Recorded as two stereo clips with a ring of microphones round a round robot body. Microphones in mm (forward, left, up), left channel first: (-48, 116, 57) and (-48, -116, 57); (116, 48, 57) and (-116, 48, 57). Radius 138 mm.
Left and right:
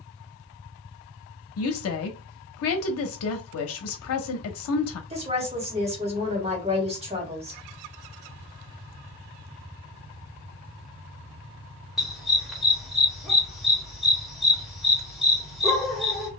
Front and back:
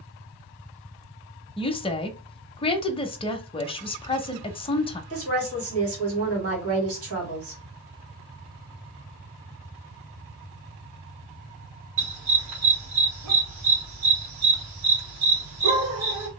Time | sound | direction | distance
1.6 | a woman speaking | 70° left | 0.7 m
5.1 | a woman speaking | 155° right | 2 m
12.0 | a dog barking | straight behind | 0.9 m